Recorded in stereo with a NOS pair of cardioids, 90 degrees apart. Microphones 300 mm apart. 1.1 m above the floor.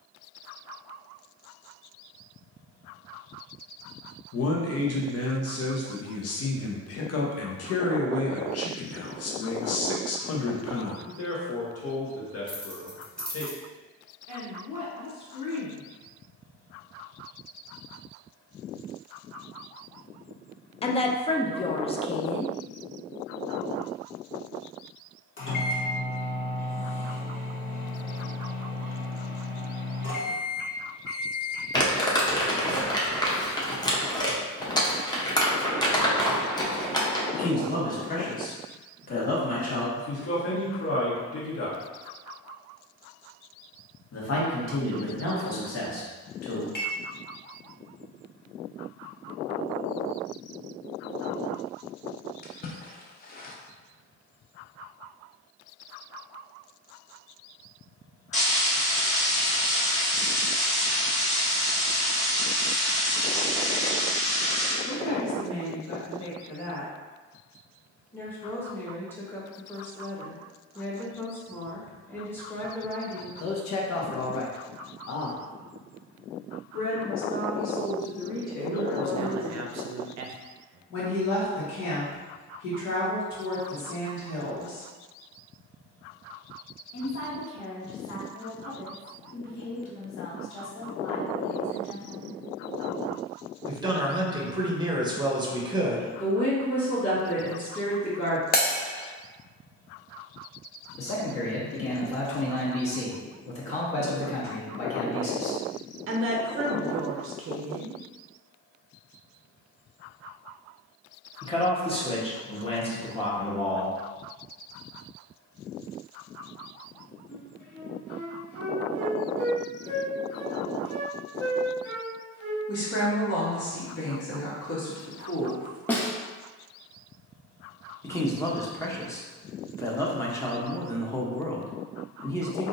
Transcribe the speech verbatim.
One aged man says that he has seen him pick up and carry away a chicken house weighing six hundred pounds. He therefore told the deaf girl to take it. And wept screaming. And that friend of yours came in. King's love is precious, but I love my child. If he felt any pride, dig it up. The fight continued with doubtful success until Nurse Rosemary took up the first letter, read the postmark, and described the writing. Those checked off are all right. Ah. Bread must not be sold to the retailer. Was now an absolute F. When he left the camp, he traveled toward the sand hills. Inside the carriage sat four puppets who behaved themselves just like ladies and gentlemen. We've done our hunting pretty near as well as we could. The wind whistled up it and stirred the garden. The second period began in five twenty-nine B C with the conquest of the country by Cambyses. And that friend of yours came in. He cut off the switch and glanced at the clock on the wall. We scrambled along the steep banks and got closer to the pool. The king's love is precious, but I love my child more than the whole world, and he is deeply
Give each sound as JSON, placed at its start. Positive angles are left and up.
{"t": 4.3, "sound": "a man speaking", "azimuth_deg": 55, "distance_m": 0.8}
{"t": 11.1, "sound": "a man speaking", "azimuth_deg": 55, "distance_m": 1.3}
{"t": 12.5, "sound": "keys jangling", "azimuth_deg": 5, "distance_m": 1.3}
{"t": 14.3, "sound": "a woman speaking", "azimuth_deg": 30, "distance_m": 2.0}
{"t": 20.8, "sound": "a woman speaking", "azimuth_deg": 20, "distance_m": 0.5}
{"t": 25.4, "sound": "a microwave", "azimuth_deg": 40, "distance_m": 1.4}
{"t": 31.7, "sound": "crumpling", "azimuth_deg": 15, "distance_m": 0.9}
{"t": 37.3, "sound": "a man speaking", "azimuth_deg": 30, "distance_m": 1.6}
{"t": 40.0, "sound": "a man speaking", "azimuth_deg": 50, "distance_m": 1.5}
{"t": 44.1, "sound": "a man speaking", "azimuth_deg": 55, "distance_m": 1.5}
{"t": 46.8, "sound": "dishes clattering", "azimuth_deg": 35, "distance_m": 1.1}
{"t": 52.4, "sound": "a splash", "azimuth_deg": 30, "distance_m": 0.7}
{"t": 58.3, "sound": "frying", "azimuth_deg": 25, "distance_m": 1.8}
{"t": 64.8, "sound": "a woman speaking", "azimuth_deg": 60, "distance_m": 1.2}
{"t": 68.1, "sound": "a woman speaking", "azimuth_deg": 5, "distance_m": 1.2}
{"t": 73.4, "sound": "a man speaking", "azimuth_deg": 65, "distance_m": 0.9}
{"t": 76.7, "sound": "a woman speaking", "azimuth_deg": 30, "distance_m": 1.0}
{"t": 78.6, "sound": "a man speaking", "azimuth_deg": -65, "distance_m": 0.6}
{"t": 80.9, "sound": "a woman speaking", "azimuth_deg": 65, "distance_m": 1.6}
{"t": 86.9, "sound": "a woman speaking", "azimuth_deg": 65, "distance_m": 1.4}
{"t": 93.6, "sound": "a man speaking", "azimuth_deg": -15, "distance_m": 0.8}
{"t": 96.2, "sound": "a woman speaking", "azimuth_deg": 50, "distance_m": 1.6}
{"t": 98.5, "sound": "breaking glass", "azimuth_deg": 30, "distance_m": 0.7}
{"t": 101.0, "sound": "a man speaking", "azimuth_deg": 45, "distance_m": 1.6}
{"t": 106.1, "sound": "a woman speaking", "azimuth_deg": -45, "distance_m": 0.6}
{"t": 111.4, "sound": "a man speaking", "azimuth_deg": 20, "distance_m": 1.2}
{"t": 117.3, "sound": "a flute", "azimuth_deg": 5, "distance_m": 1.6}
{"t": 122.7, "sound": "a woman speaking", "azimuth_deg": 55, "distance_m": 1.8}
{"t": 125.9, "sound": "a snare drum", "azimuth_deg": 5, "distance_m": 0.7}
{"t": 128.0, "sound": "a man speaking", "azimuth_deg": 10, "distance_m": 0.8}